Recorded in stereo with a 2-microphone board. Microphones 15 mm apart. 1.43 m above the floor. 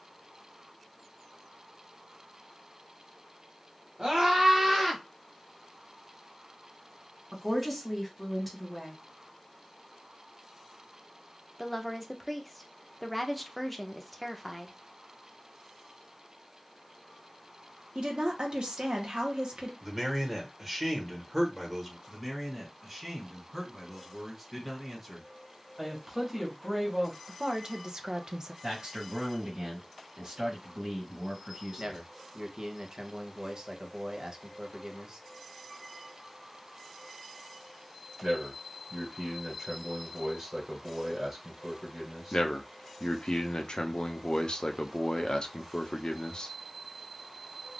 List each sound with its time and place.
4.0 s a scream: 60° right (ahead or behind), 1.3 m; by 5.0 s 25° left (ahead or behind), 0.8 m
7.3 s a woman speaking: 5° left (ahead or behind), 1.4 m
11.6 s a woman speaking: 5° right (ahead or behind), 0.6 m
17.9 s a woman speaking: 70° right (ahead or behind), 0.9 m
19.8 s a man speaking: 5° right (ahead or behind), 1.2 m
22.1 s a man speaking: 5° left (ahead or behind), 1.4 m
25.8 s a man speaking: 15° right (ahead or behind), 0.9 m
27.3 s a woman speaking: 45° right (ahead or behind), 0.6 m
28.6 s a man speaking: 70° right (ahead or behind), 1.6 m
31.8 s a man speaking: 45° right (ahead or behind), 0.6 m
38.2 s a man speaking: 30° right (ahead or behind), 1.1 m
42.3 s a man speaking: 70° left (ahead or behind), 0.6 m